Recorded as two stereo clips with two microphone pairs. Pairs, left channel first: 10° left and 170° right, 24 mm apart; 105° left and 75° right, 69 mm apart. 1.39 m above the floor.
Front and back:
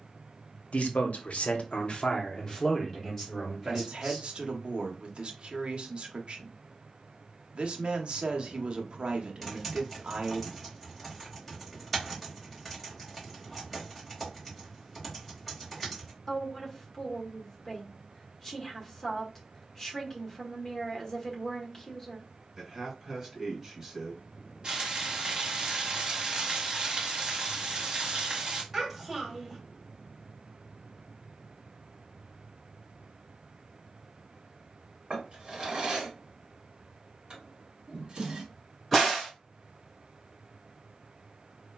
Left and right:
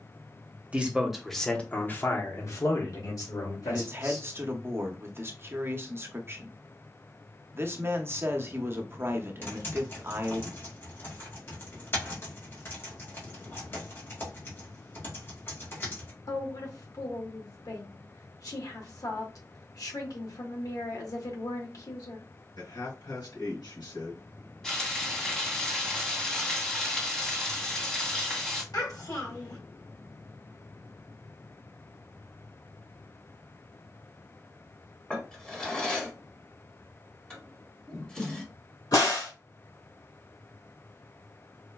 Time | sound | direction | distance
0.7 | a man speaking | 10° right | 0.8 m
3.6 | a man speaking | 130° right | 0.7 m
9.4 | typing on a keyboard | 90° left | 1.4 m
16.3 | a woman speaking | 75° left | 1.1 m
22.6 | a man speaking | 110° left | 2 m
24.6 | frying | straight behind | 1.4 m
28.7 | a child speaking | 105° left | 2 m
35.1 | a drawer | straight behind | 1.3 m
38.9 | a crack | 90° left | 1.7 m